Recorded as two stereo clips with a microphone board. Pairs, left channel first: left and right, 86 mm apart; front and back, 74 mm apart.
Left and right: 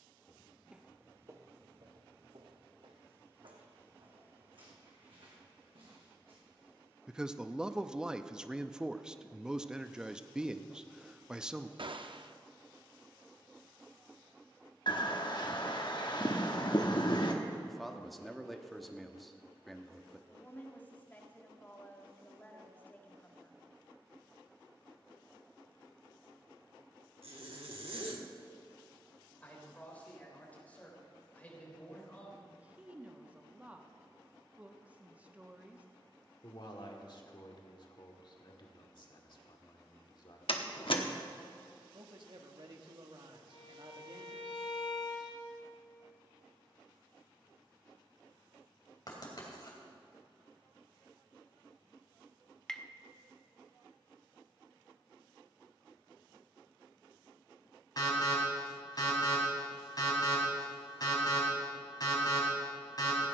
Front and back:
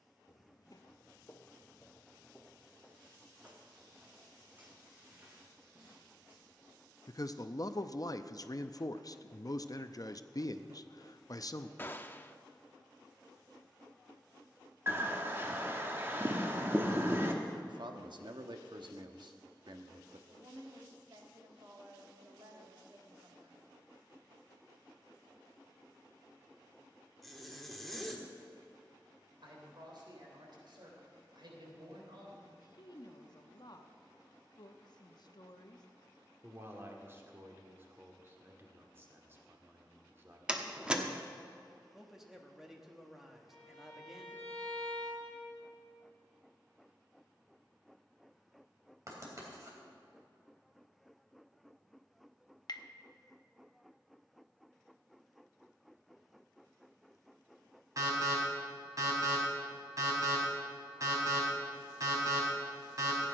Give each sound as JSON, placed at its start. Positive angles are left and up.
{"t": 0.3, "sound": "footsteps", "azimuth_deg": 5, "distance_m": 1.3}
{"t": 7.1, "sound": "a man speaking", "azimuth_deg": -10, "distance_m": 0.5}
{"t": 11.8, "sound": "a gunshot", "azimuth_deg": -65, "distance_m": 0.6}
{"t": 14.9, "sound": "a bird", "azimuth_deg": 120, "distance_m": 1.1}
{"t": 17.6, "sound": "a man speaking", "azimuth_deg": 180, "distance_m": 1.0}
{"t": 20.3, "sound": "a woman speaking", "azimuth_deg": 160, "distance_m": 1.8}
{"t": 27.2, "sound": "a zipper", "azimuth_deg": -90, "distance_m": 1.4}
{"t": 29.4, "sound": "a man speaking", "azimuth_deg": 165, "distance_m": 3.5}
{"t": 32.5, "sound": "a woman speaking", "azimuth_deg": -15, "distance_m": 1.0}
{"t": 36.4, "sound": "a man speaking", "azimuth_deg": 120, "distance_m": 1.7}
{"t": 40.5, "sound": "a door slam", "azimuth_deg": 105, "distance_m": 1.1}
{"t": 41.9, "sound": "a man speaking", "azimuth_deg": -95, "distance_m": 1.3}
{"t": 43.5, "sound": "a violin", "azimuth_deg": -75, "distance_m": 3.5}
{"t": 49.1, "sound": "writing", "azimuth_deg": 135, "distance_m": 3.0}
{"t": 52.7, "sound": "tapping", "azimuth_deg": 10, "distance_m": 0.7}
{"t": 58.0, "sound": "an alarm", "azimuth_deg": 135, "distance_m": 3.5}